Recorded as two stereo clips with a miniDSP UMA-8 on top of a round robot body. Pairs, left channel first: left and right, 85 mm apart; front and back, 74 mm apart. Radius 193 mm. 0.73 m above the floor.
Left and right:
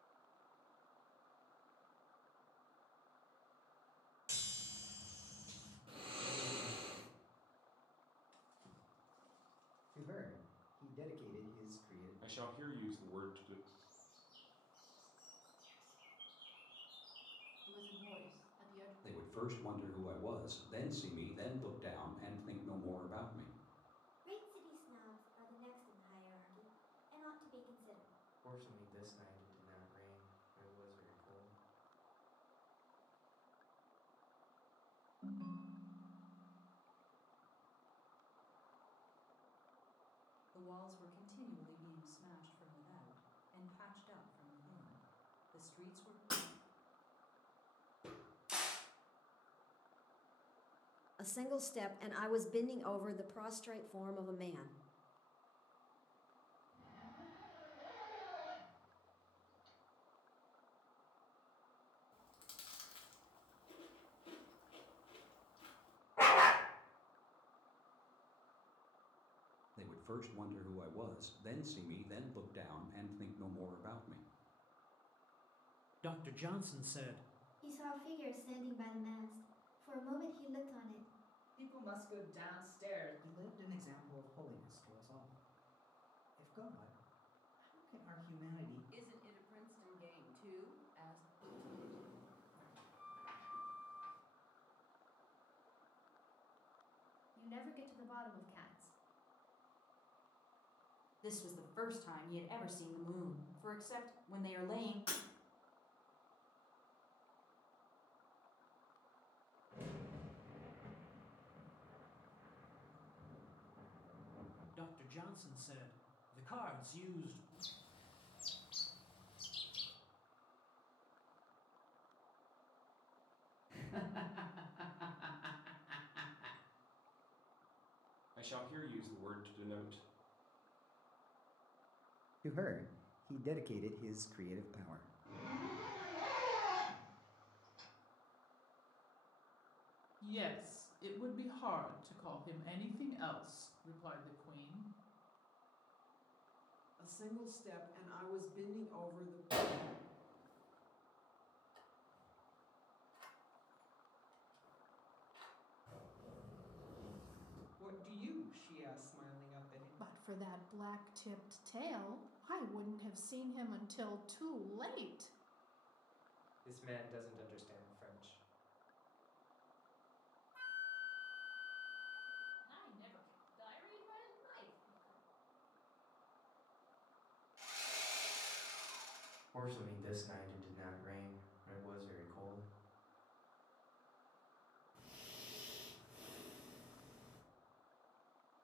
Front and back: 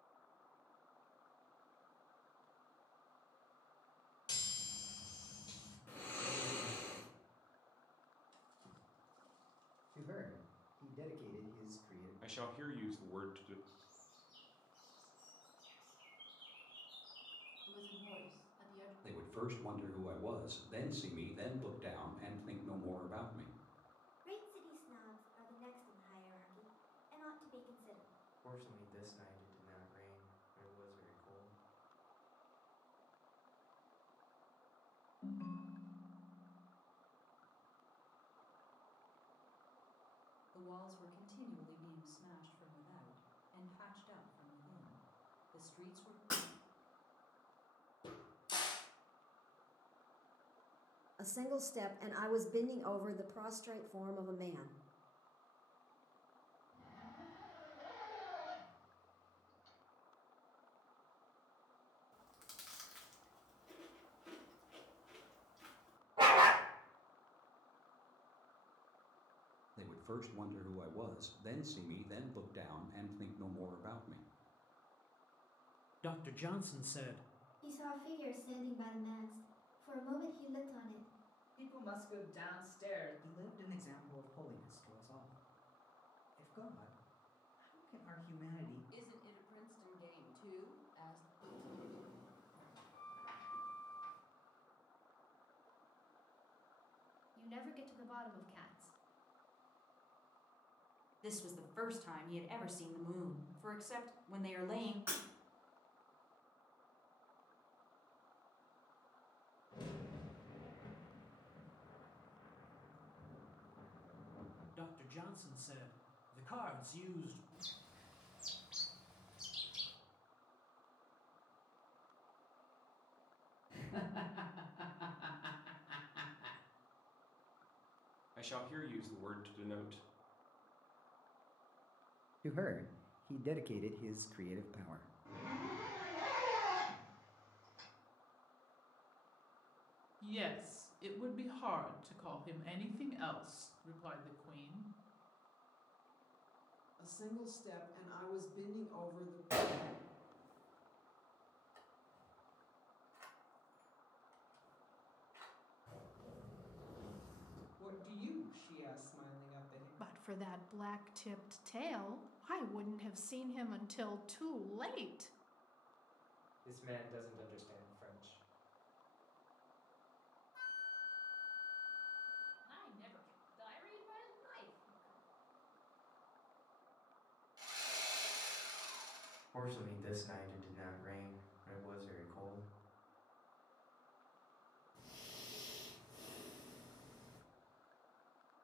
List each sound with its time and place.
4.3 s a chime: 35° right, 0.9 m
5.9 s snoring: 70° right, 0.7 m
8.3 s a drawer: 165° right, 0.8 m
9.9 s a man speaking: 160° right, 1.4 m
12.2 s a man speaking: 100° right, 0.6 m
13.7 s a bird: 170° left, 0.7 m
17.6 s a woman speaking: 15° right, 2.0 m
19.0 s a man speaking: 125° left, 1.3 m
24.2 s a woman speaking: 65° right, 1.2 m
28.4 s a man speaking: 55° right, 1.2 m
35.2 s a ringtone: 55° right, 0.5 m
40.5 s a woman speaking: 35° left, 0.9 m
46.3 s breaking glass: 50° right, 0.7 m
48.0 s a crack: 10° right, 0.7 m
51.2 s a woman speaking: 175° left, 0.6 m
56.7 s a zipper: 55° right, 1.7 m
62.1 s chewing: 95° left, 0.6 m
66.2 s a dog barking: 155° left, 0.6 m
69.8 s a man speaking: 140° right, 0.6 m
76.0 s a man speaking: 40° right, 0.6 m
77.6 s a woman speaking: 5° right, 1.9 m
81.6 s a woman speaking: 40° right, 2 m
83.2 s a man speaking: 50° right, 1.0 m
88.9 s a woman speaking: 20° right, 0.9 m
91.4 s a sliding door: 20° right, 2.0 m
97.4 s a woman speaking: 75° left, 1.0 m
101.2 s a woman speaking: 95° left, 1.0 m
105.1 s breaking glass: 115° left, 0.8 m
109.7 s a crack: 25° right, 0.9 m
114.8 s a man speaking: 35° left, 0.8 m
117.5 s a bird: 100° left, 0.7 m
123.7 s laughter: straight ahead, 0.8 m
128.4 s a man speaking: 85° right, 0.7 m
132.4 s a man speaking: 130° right, 0.5 m
135.2 s a zipper: 125° right, 0.6 m
140.2 s a woman speaking: 95° left, 0.8 m
147.0 s a woman speaking: 20° right, 1.0 m
149.5 s a gunshot: 120° right, 0.9 m
155.9 s a zipper: 65° right, 1.1 m
157.8 s a woman speaking: 15° right, 1.3 m
160.0 s a woman speaking: 100° right, 0.6 m
166.7 s a man speaking: 175° right, 1.4 m
170.6 s a flute: 25° right, 0.7 m
172.6 s a woman speaking: 95° left, 1.3 m
177.6 s sawing: 150° right, 1.1 m
179.5 s a man speaking: 65° right, 1.5 m
184.9 s breathing: 15° right, 1.1 m